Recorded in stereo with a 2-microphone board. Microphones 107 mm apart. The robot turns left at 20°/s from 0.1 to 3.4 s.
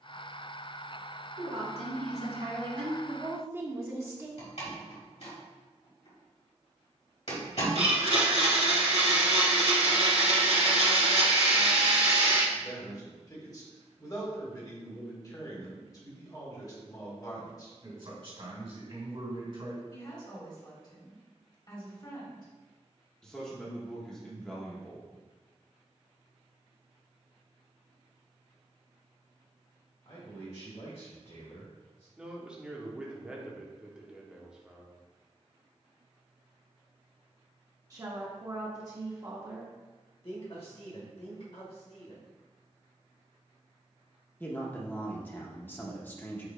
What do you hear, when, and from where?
1.4 s a woman speaking: 80° right, 1.5 m; by 3.0 s 115° right, 1.5 m
3.1 s a woman speaking: 25° right (ahead or behind), 0.8 m
4.4 s a door slam: 75° left (ahead or behind), 1.7 m
7.8 s a blender: 60° right (ahead or behind), 1.1 m
12.5 s a man speaking: 30° left (ahead or behind), 1.4 m
17.8 s a man speaking: 50° right (ahead or behind), 2 m
19.9 s a woman speaking: 40° left (ahead or behind), 1.8 m
23.2 s a man speaking: 5° left (ahead or behind), 0.7 m
30.1 s a man speaking: 50° left (ahead or behind), 1.9 m
32.2 s a man speaking: 10° right (ahead or behind), 0.8 m
37.9 s a woman speaking: 30° right (ahead or behind), 0.7 m
40.2 s a man speaking: 55° left (ahead or behind), 1.4 m
44.4 s a man speaking: 15° left (ahead or behind), 0.7 m